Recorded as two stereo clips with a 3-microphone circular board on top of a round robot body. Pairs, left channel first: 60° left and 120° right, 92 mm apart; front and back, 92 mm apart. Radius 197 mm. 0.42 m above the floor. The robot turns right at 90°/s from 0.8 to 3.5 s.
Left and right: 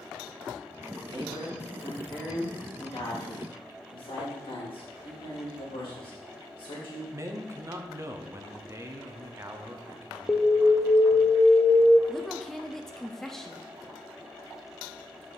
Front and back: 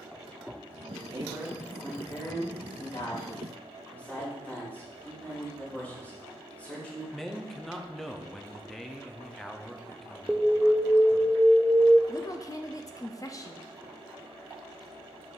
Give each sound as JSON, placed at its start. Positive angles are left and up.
{"t": 1.1, "sound": "a man speaking", "azimuth_deg": -145, "distance_m": 2.5}
{"t": 7.1, "sound": "a man speaking", "azimuth_deg": -85, "distance_m": 0.9}
{"t": 10.3, "sound": "an alarm", "azimuth_deg": 100, "distance_m": 0.8}
{"t": 12.1, "sound": "a woman speaking", "azimuth_deg": -25, "distance_m": 0.8}